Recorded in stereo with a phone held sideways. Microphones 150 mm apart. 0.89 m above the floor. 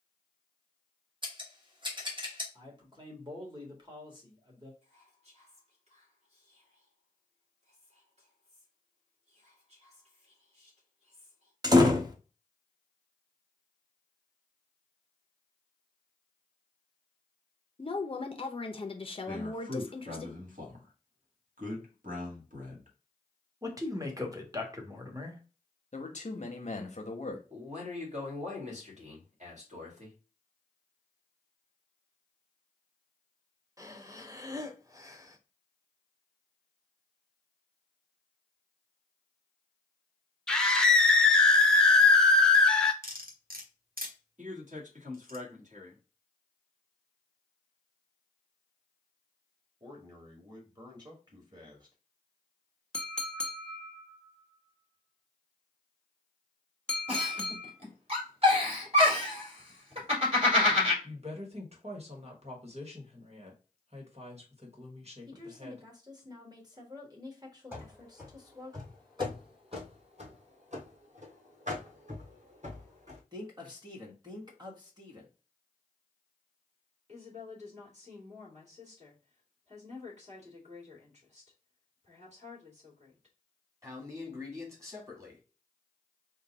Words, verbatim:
I proclaim boldly the policy of the... You have just begun hearing the sentence. You have just finished listening. No woman ever intended to show they a more fruit disinterested... rather than flour. Good brown bread. What do you make of it, Doctor Mortimer? There were too many men for the work. When are you going away, Mister Dean? Asked Dorothy. Here the text becomes fragmentary. Ordinary wood burns up too fast. You better think twice on that proposition, Henriette, I advised with a gloomy shake of the head. Peter and Augustus now made several ineffectual efforts to swallow. Think of Stephen. Think of Stephen. Isabella does not seem more my sister, has never excited a greater interest. Perhaps hardly so great. Pound the ingredients separately.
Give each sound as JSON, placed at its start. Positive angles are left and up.
{"t": 1.2, "sound": "scissors", "side_deg": -35, "distance_m": 1.2}
{"t": 2.5, "sound": "a man speaking", "side_deg": -30, "distance_m": 1.6}
{"t": 4.8, "sound": "whispering", "side_deg": -50, "distance_m": 2.0}
{"t": 11.6, "sound": "a door slam", "side_deg": -25, "distance_m": 0.7}
{"t": 17.8, "sound": "a woman speaking", "side_deg": 40, "distance_m": 0.7}
{"t": 19.3, "sound": "a man speaking", "side_deg": -65, "distance_m": 1.7}
{"t": 23.6, "sound": "a man speaking", "side_deg": -25, "distance_m": 1.0}
{"t": 25.9, "sound": "a man speaking", "side_deg": 50, "distance_m": 1.0}
{"t": 27.5, "sound": "a man speaking", "side_deg": -55, "distance_m": 2.0}
{"t": 33.8, "sound": "breathing", "side_deg": -20, "distance_m": 0.5}
{"t": 40.5, "sound": "a scream", "side_deg": 5, "distance_m": 0.7}
{"t": 43.0, "sound": "cutlery clinking", "side_deg": -80, "distance_m": 1.1}
{"t": 44.4, "sound": "a man speaking", "side_deg": -55, "distance_m": 1.6}
{"t": 49.8, "sound": "a man speaking", "side_deg": -30, "distance_m": 2.0}
{"t": 52.9, "sound": "a clink", "side_deg": 5, "distance_m": 0.9}
{"t": 57.1, "sound": "a giggle", "side_deg": -45, "distance_m": 2.5}
{"t": 61.0, "sound": "a woman speaking", "side_deg": -45, "distance_m": 1.4}
{"t": 65.3, "sound": "a woman speaking", "side_deg": -25, "distance_m": 1.5}
{"t": 67.7, "sound": "running footsteps", "side_deg": -15, "distance_m": 1.7}
{"t": 73.3, "sound": "a man speaking", "side_deg": -30, "distance_m": 1.2}
{"t": 77.1, "sound": "a woman speaking", "side_deg": -50, "distance_m": 2.5}
{"t": 83.8, "sound": "a man speaking", "side_deg": -20, "distance_m": 2.0}